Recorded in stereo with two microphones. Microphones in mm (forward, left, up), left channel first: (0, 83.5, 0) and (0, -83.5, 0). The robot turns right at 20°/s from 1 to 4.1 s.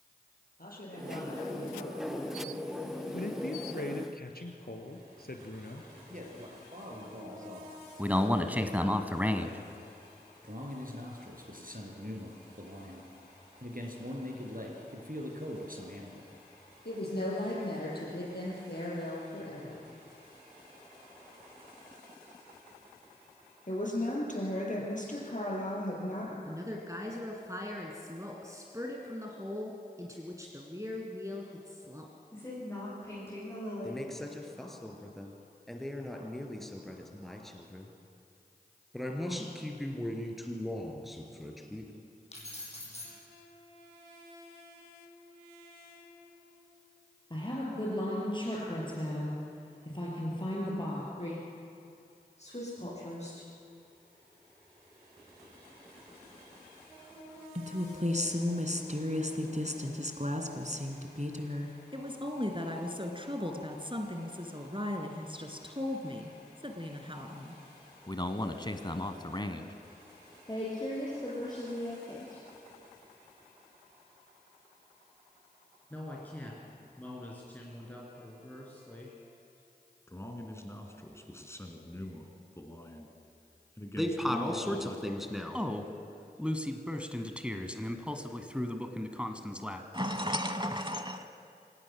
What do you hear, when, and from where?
0.6 s a man speaking: 65° left, 6 m; by 2.7 s 100° left, 6 m
3.1 s a man speaking: 65° left (ahead or behind), 2.5 m; by 5.9 s 70° left (ahead or behind), 2.5 m
6.1 s a man speaking: 50° right (ahead or behind), 4.5 m
8.0 s a man speaking: 10° right (ahead or behind), 1.1 m
10.4 s a man speaking: 60° right (ahead or behind), 3.5 m
16.9 s a woman speaking: 80° left, 6 m
23.7 s a woman speaking: 50° left (ahead or behind), 5.5 m
26.4 s a woman speaking: 20° right (ahead or behind), 1.9 m
32.3 s a woman speaking: 15° left (ahead or behind), 9.5 m
33.8 s a man speaking: centre (ahead or behind), 3 m
38.9 s a man speaking: centre (ahead or behind), 3 m
42.3 s keys jangling: 40° left (ahead or behind), 5.5 m
47.3 s a woman speaking: 30° left (ahead or behind), 4.5 m
51.2 s a woman speaking: 45° left (ahead or behind), 9.5 m
57.5 s a woman speaking: 45° right (ahead or behind), 2 m
61.9 s a woman speaking: 30° right (ahead or behind), 2 m
68.1 s a man speaking: 25° left (ahead or behind), 1.2 m
70.5 s a woman speaking: 25° left (ahead or behind), 4 m
75.9 s a man speaking: 10° left (ahead or behind), 3 m
80.1 s a man speaking: 15° left (ahead or behind), 2.5 m
84.0 s a man speaking: centre (ahead or behind), 1.9 m
85.5 s a man speaking: 5° right (ahead or behind), 1.4 m
89.9 s a rattle: 30° right (ahead or behind), 0.9 m